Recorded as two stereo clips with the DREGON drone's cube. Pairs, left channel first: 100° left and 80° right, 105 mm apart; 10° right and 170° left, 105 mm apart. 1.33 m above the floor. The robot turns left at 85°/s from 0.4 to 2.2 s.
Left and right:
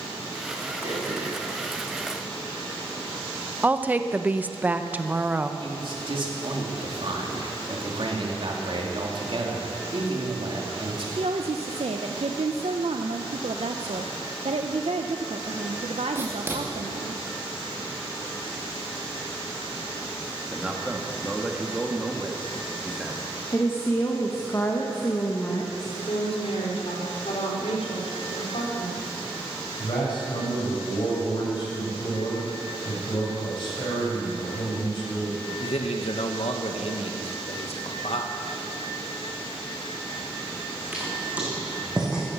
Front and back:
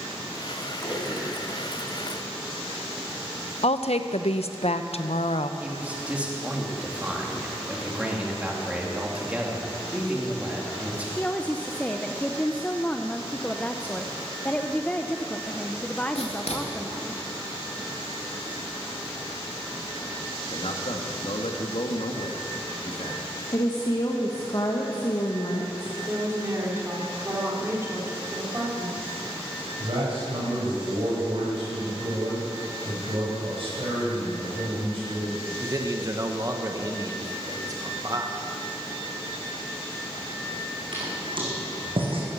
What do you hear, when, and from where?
0.8 s throat clearing: 85° right, 7.5 m; by 2.7 s 155° left, 7.5 m
3.6 s a woman speaking: 5° right, 0.8 m
5.6 s a man speaking: 115° right, 3 m
11.2 s a woman speaking: 90° right, 0.7 m
16.1 s writing: 10° right, 2.5 m
20.5 s a man speaking: 5° left, 1.9 m
23.5 s a woman speaking: 35° left, 1.6 m
26.1 s a woman speaking: 105° left, 4 m
29.8 s a man speaking: 140° left, 8 m
35.6 s a man speaking: 115° left, 1.2 m
40.9 s footsteps: 155° right, 6.5 m; by 42.2 s 165° right, 5 m